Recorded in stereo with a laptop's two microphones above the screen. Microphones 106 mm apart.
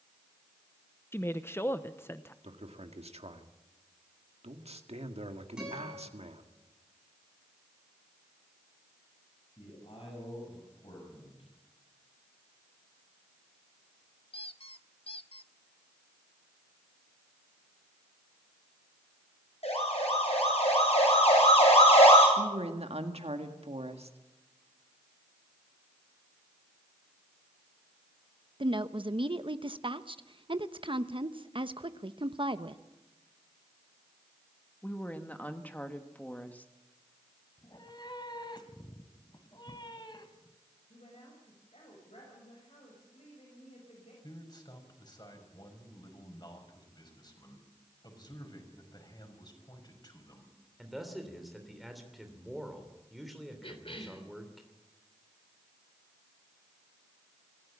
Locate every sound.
1.1 s a woman speaking: 25° left (ahead or behind), 0.8 m
2.4 s a man speaking: 80° right, 1.8 m
5.6 s a guitar: 5° right (ahead or behind), 9 m
9.6 s a man speaking: 60° left (ahead or behind), 6 m
14.3 s a squeak: 65° left (ahead or behind), 0.9 m
19.6 s a siren: 80° left, 7.5 m
22.4 s a woman speaking: 75° right (ahead or behind), 1.9 m
28.6 s a woman speaking: 55° right (ahead or behind), 0.8 m
34.8 s a woman speaking: 15° left (ahead or behind), 1.3 m
37.6 s a cat meowing: 45° left (ahead or behind), 2 m
40.9 s a woman speaking: 80° left, 6.5 m
44.2 s a man speaking: 45° left (ahead or behind), 6 m
50.8 s a man speaking: centre (ahead or behind), 3 m
53.6 s a cough: 60° left (ahead or behind), 3 m